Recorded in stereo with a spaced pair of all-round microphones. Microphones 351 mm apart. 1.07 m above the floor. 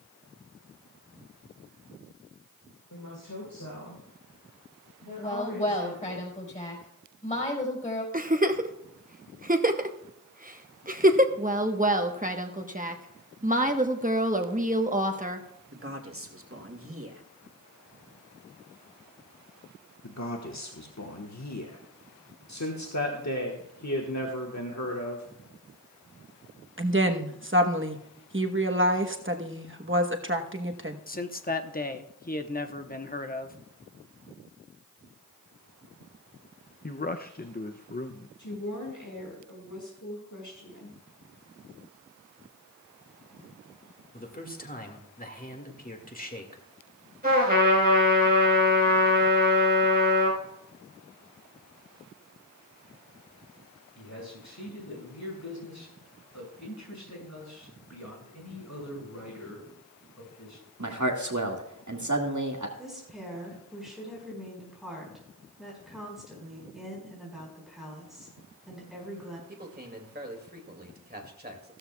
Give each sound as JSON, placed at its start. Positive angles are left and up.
{"t": 2.9, "sound": "a woman speaking", "side_deg": 60, "distance_m": 3.5}
{"t": 5.2, "sound": "a woman speaking", "side_deg": 20, "distance_m": 4.5}
{"t": 8.1, "sound": "a giggle", "side_deg": -25, "distance_m": 0.7}
{"t": 11.4, "sound": "a woman speaking", "side_deg": -20, "distance_m": 1.1}
{"t": 15.7, "sound": "a man speaking", "side_deg": -40, "distance_m": 1.8}
{"t": 20.0, "sound": "a man speaking", "side_deg": 50, "distance_m": 1.2}
{"t": 22.5, "sound": "a man speaking", "side_deg": 50, "distance_m": 1.3}
{"t": 26.8, "sound": "a woman speaking", "side_deg": -35, "distance_m": 1.1}
{"t": 31.1, "sound": "a man speaking", "side_deg": 25, "distance_m": 0.8}
{"t": 36.8, "sound": "a man speaking", "side_deg": 25, "distance_m": 0.6}
{"t": 38.4, "sound": "a woman speaking", "side_deg": 60, "distance_m": 7.0}
{"t": 44.1, "sound": "a man speaking", "side_deg": 25, "distance_m": 1.8}
{"t": 47.2, "sound": "a trumpet", "side_deg": -25, "distance_m": 4.5}
{"t": 54.0, "sound": "a man speaking", "side_deg": 50, "distance_m": 6.0}
{"t": 60.8, "sound": "a man speaking", "side_deg": -55, "distance_m": 1.9}
{"t": 62.8, "sound": "a woman speaking", "side_deg": 0, "distance_m": 5.0}
{"t": 69.5, "sound": "a man speaking", "side_deg": -25, "distance_m": 2.0}